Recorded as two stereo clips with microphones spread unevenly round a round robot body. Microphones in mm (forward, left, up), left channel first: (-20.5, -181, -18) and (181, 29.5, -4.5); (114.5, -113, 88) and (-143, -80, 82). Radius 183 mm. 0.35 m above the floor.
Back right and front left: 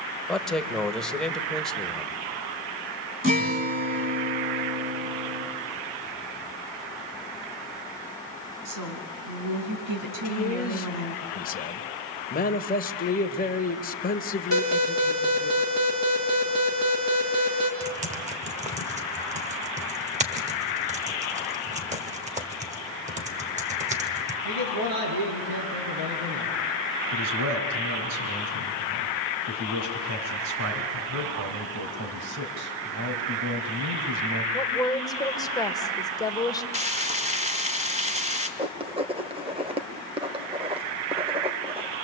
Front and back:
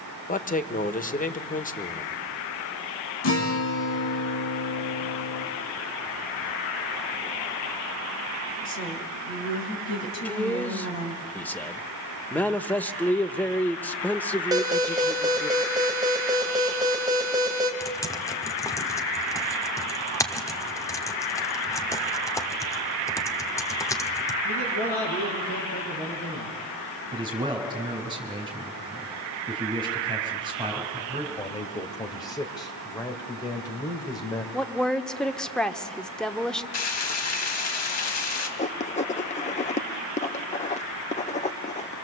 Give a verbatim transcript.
But take notice, it ain't a princely one. So, will you give it to him? He is, he said, manifestly a very expensively educated gift. It is well to know this arrangement of mine. If you wish to capture the spider from her heart, April twenty-sixth, Wyatt began to move his neck. What words could express his devilish...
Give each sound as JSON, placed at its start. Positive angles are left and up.
{"t": 0.3, "sound": "a man speaking", "azimuth_deg": -50, "distance_m": 1.5}
{"t": 3.2, "sound": "a guitar", "azimuth_deg": -15, "distance_m": 3.0}
{"t": 8.7, "sound": "a woman speaking", "azimuth_deg": 40, "distance_m": 4.5}
{"t": 10.2, "sound": "a man speaking", "azimuth_deg": -90, "distance_m": 1.2}
{"t": 14.5, "sound": "an alarm", "azimuth_deg": 95, "distance_m": 2.5}
{"t": 17.8, "sound": "typing on a keyboard", "azimuth_deg": 50, "distance_m": 1.4}
{"t": 24.4, "sound": "a man speaking", "azimuth_deg": 55, "distance_m": 5.5}
{"t": 27.1, "sound": "a man speaking", "azimuth_deg": 100, "distance_m": 4.0}
{"t": 31.4, "sound": "a man speaking", "azimuth_deg": 65, "distance_m": 2.0}
{"t": 34.5, "sound": "a woman speaking", "azimuth_deg": -95, "distance_m": 1.4}
{"t": 36.7, "sound": "frying", "azimuth_deg": -20, "distance_m": 2.5}
{"t": 38.6, "sound": "writing", "azimuth_deg": -5, "distance_m": 1.3}